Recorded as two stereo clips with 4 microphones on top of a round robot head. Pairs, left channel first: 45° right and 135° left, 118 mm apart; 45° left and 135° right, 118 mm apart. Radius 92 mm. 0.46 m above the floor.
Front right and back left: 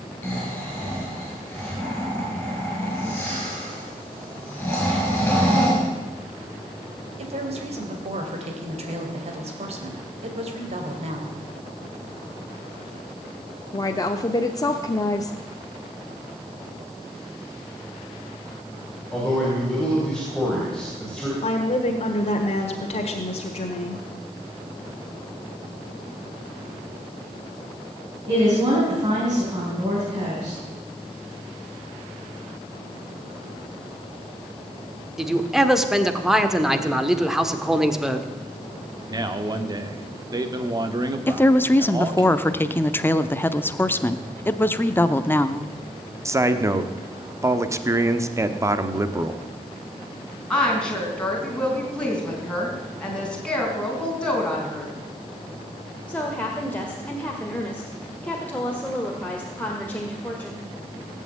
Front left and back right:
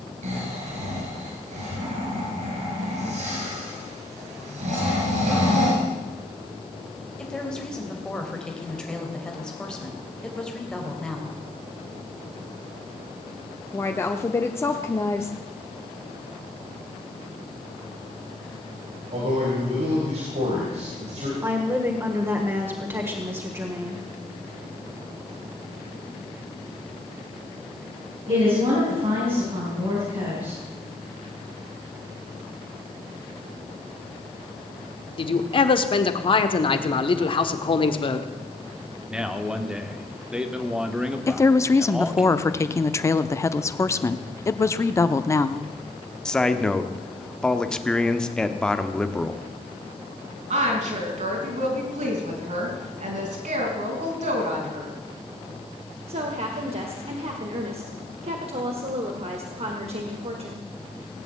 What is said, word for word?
If there was reason before for taking the trail of the Headless Horseman, it was redoubled now. Why, the alphabet itself connives. Although I knew little of these stories, it's certain... I am living under that man's protection, Mister Germain. It is one of the finest upon the North Coast. Did you ever spend a quieter night in our little house of Coningsburg? Now, one day, they've been wandering about. If there was reason before for taking the trail of the Headless Horseman, it was redoubled now. Side note, all experience at bottom liberal. I'm sure Dorothy will be pleased with her, and the Scarecrow will dote on her. So half in jest and half in earnest, Capitola soliloquized upon her change of fortune.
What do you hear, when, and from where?
0.2 s snoring: 120° right, 6 m
7.2 s a woman speaking: 130° left, 3 m
13.7 s a woman speaking: 10° right, 0.9 m
19.1 s a man speaking: 130° right, 3.5 m
21.4 s a woman speaking: 65° right, 1.6 m
28.3 s a woman speaking: 175° right, 5 m
35.2 s a man speaking: 50° left, 1.4 m
39.1 s a man speaking: 150° left, 1.5 m
41.3 s a woman speaking: 10° left, 0.8 m
46.2 s a man speaking: 120° left, 1.1 m
50.5 s a woman speaking: 125° right, 4 m
56.1 s a woman speaking: 120° right, 1.7 m